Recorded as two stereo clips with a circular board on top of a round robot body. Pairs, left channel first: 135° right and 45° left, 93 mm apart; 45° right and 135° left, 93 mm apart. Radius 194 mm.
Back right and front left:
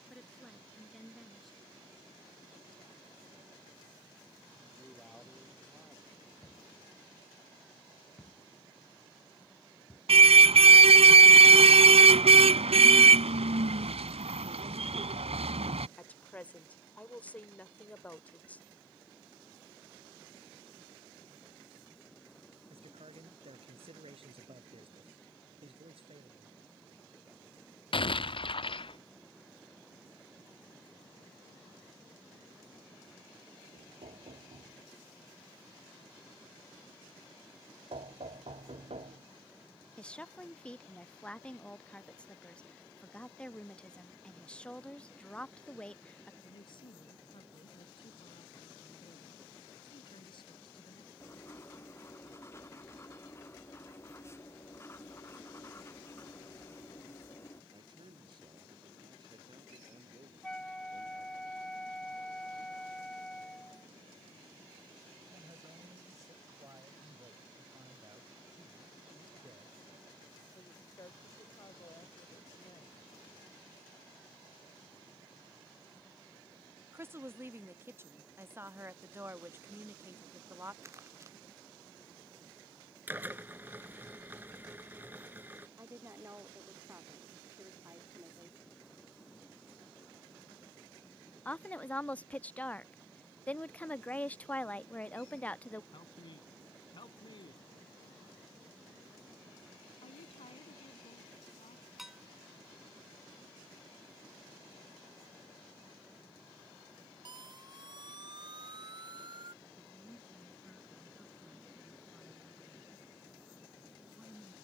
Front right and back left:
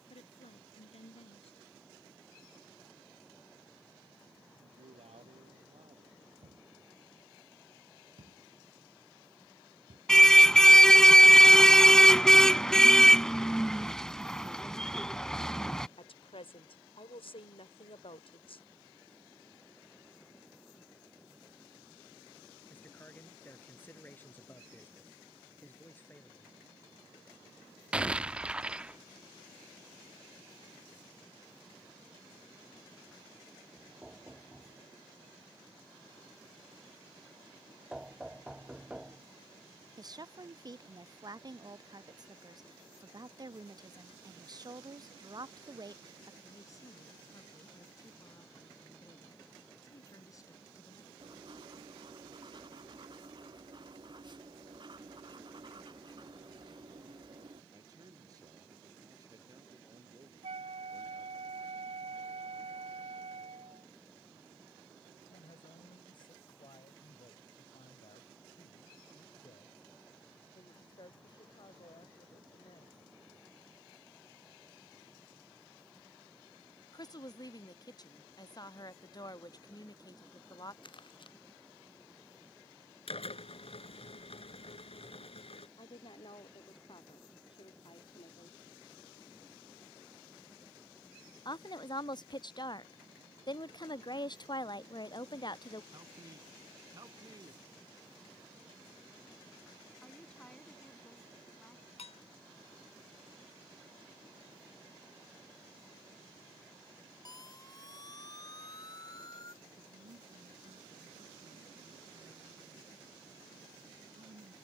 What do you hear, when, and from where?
0.1 s a woman speaking: 50° right
4.6 s a man speaking: 140° left
6.4 s a thud: 145° left
10.1 s a car horn: 40° left
16.0 s a woman speaking: 60° right
22.7 s a man speaking: 25° left
27.9 s an explosion: 145° right
33.7 s knocking: 55° left
40.0 s a woman speaking: 150° left
46.4 s a woman speaking: 100° right
51.2 s writing: 165° left
57.7 s a man speaking: 85° left
60.4 s a flute: 140° left
65.3 s a man speaking: 10° right
70.5 s a woman speaking: 85° right
76.9 s a woman speaking: 15° right
80.8 s crumpling: 15° right
83.1 s a drill: 25° right
85.8 s a woman speaking: 20° right
91.5 s a woman speaking: 65° right
95.9 s a man speaking: 175° right
100.0 s a woman speaking: 125° right
102.0 s dishes clattering: 45° right
107.2 s a siren: 5° left
109.7 s a woman speaking: 130° left